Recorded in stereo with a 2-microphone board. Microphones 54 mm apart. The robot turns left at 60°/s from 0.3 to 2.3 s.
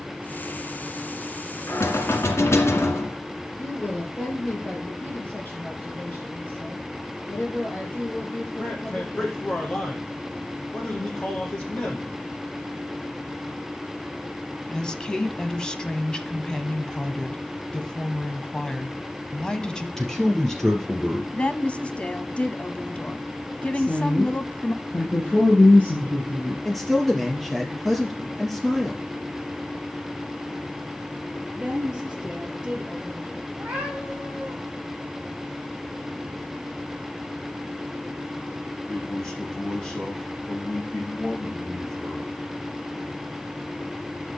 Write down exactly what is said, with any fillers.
You will offend me by repeating such an observation, he said. Whatever I do will be for Grant had break through our line. Why doesn't he call off his men? As Cade and her strange companion pondered, the former inquired, "Why did you—" "To kill these dreadful birds." Then Missus Dale did open the door, giving Sorry, some little... But before reason and still the man chatted pleasantly and smiled. Then Missus Dale did open the door. It was the voice of a weeping woman beneath her.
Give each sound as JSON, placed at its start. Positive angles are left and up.
{"t": 1.7, "sound": "knocking", "azimuth_deg": 115, "distance_m": 2.5}
{"t": 3.6, "sound": "a woman speaking", "side_deg": 30, "distance_m": 5.5}
{"t": 8.6, "sound": "a man speaking", "side_deg": 25, "distance_m": 6.5}
{"t": 14.7, "sound": "a woman speaking", "side_deg": 15, "distance_m": 1.4}
{"t": 20.0, "sound": "a man speaking", "side_deg": 10, "distance_m": 4.0}
{"t": 21.3, "sound": "a woman speaking", "side_deg": 20, "distance_m": 1.3}
{"t": 23.7, "sound": "a woman speaking", "side_deg": 25, "distance_m": 5.0}
{"t": 26.6, "sound": "a man speaking", "side_deg": 5, "distance_m": 5.5}
{"t": 31.6, "sound": "a woman speaking", "side_deg": -15, "distance_m": 4.0}
{"t": 33.5, "sound": "a cat meowing", "side_deg": -25, "distance_m": 4.0}
{"t": 38.9, "sound": "a man speaking", "side_deg": 20, "distance_m": 9.0}